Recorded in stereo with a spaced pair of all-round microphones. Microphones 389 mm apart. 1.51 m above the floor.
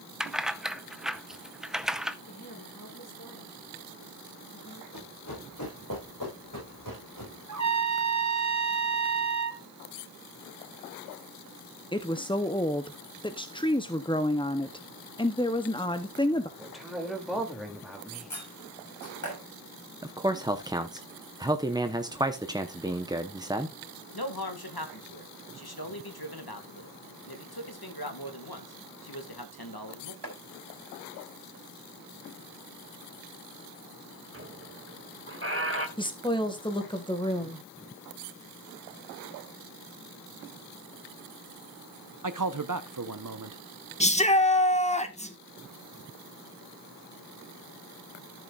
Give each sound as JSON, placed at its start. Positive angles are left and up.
{"t": 0.2, "sound": "keys jangling", "side_deg": 0, "distance_m": 0.6}
{"t": 2.3, "sound": "a woman speaking", "side_deg": 40, "distance_m": 7.0}
{"t": 4.9, "sound": "running footsteps", "side_deg": 45, "distance_m": 6.5}
{"t": 7.5, "sound": "a trumpet", "side_deg": -45, "distance_m": 1.1}
{"t": 11.9, "sound": "a woman speaking", "side_deg": 10, "distance_m": 0.7}
{"t": 16.6, "sound": "a man speaking", "side_deg": 0, "distance_m": 2.5}
{"t": 18.3, "sound": "a door slam", "side_deg": 50, "distance_m": 7.0}
{"t": 20.0, "sound": "a man speaking", "side_deg": -10, "distance_m": 0.9}
{"t": 24.1, "sound": "a man speaking", "side_deg": 70, "distance_m": 1.8}
{"t": 30.2, "sound": "chopping", "side_deg": -75, "distance_m": 4.0}
{"t": 34.3, "sound": "a squeak", "side_deg": -35, "distance_m": 1.6}
{"t": 36.0, "sound": "a woman speaking", "side_deg": 10, "distance_m": 1.7}
{"t": 42.2, "sound": "a man speaking", "side_deg": -50, "distance_m": 0.9}
{"t": 44.0, "sound": "a shout", "side_deg": 15, "distance_m": 1.5}